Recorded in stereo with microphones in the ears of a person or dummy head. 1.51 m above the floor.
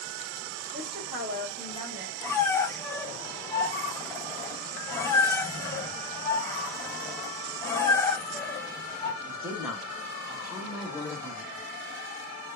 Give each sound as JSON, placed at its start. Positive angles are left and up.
{"t": 0.7, "sound": "a woman speaking", "side_deg": -45, "distance_m": 1.4}
{"t": 2.2, "sound": "a squeak", "side_deg": 15, "distance_m": 0.7}
{"t": 9.2, "sound": "a woman speaking", "side_deg": -10, "distance_m": 0.7}